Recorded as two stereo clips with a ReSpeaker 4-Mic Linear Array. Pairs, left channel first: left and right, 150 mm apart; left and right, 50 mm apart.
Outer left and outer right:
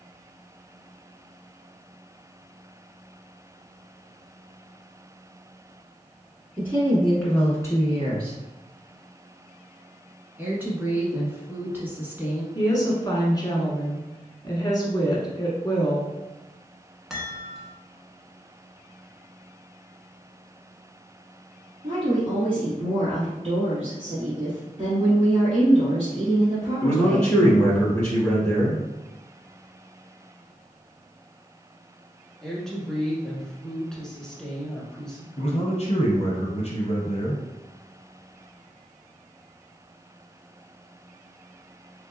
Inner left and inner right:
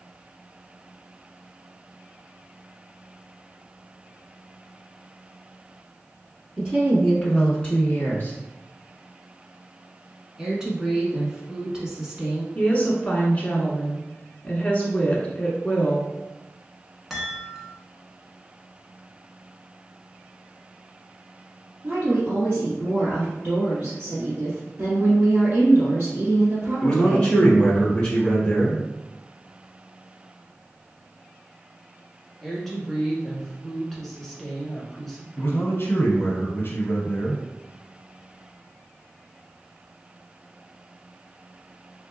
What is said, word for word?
Containing the interval of two years. Air to breathe and food to sustain. He is a fine gentleman, and has wit at will. Why do we always eat more out of doors, said Edith, than when we are indoors eating in the proper way? It was not a cheering record which he read there. Air to breathe and food to sustain are presupposed. It was not a cheering record which he read there.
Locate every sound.
6.6 s a woman speaking: 15° right (ahead or behind), 1.2 m; by 8.4 s 40° left (ahead or behind), 1.3 m
10.4 s a woman speaking: 15° right (ahead or behind), 1.2 m
12.6 s a woman speaking: 25° left (ahead or behind), 1.1 m
17.1 s a chime: centre (ahead or behind), 1.0 m
21.8 s a woman speaking: 40° right (ahead or behind), 1.7 m
26.8 s a man speaking: 10° left (ahead or behind), 1.3 m
32.4 s a woman speaking: 5° left (ahead or behind), 1.2 m
35.4 s a man speaking: 45° left (ahead or behind), 1.6 m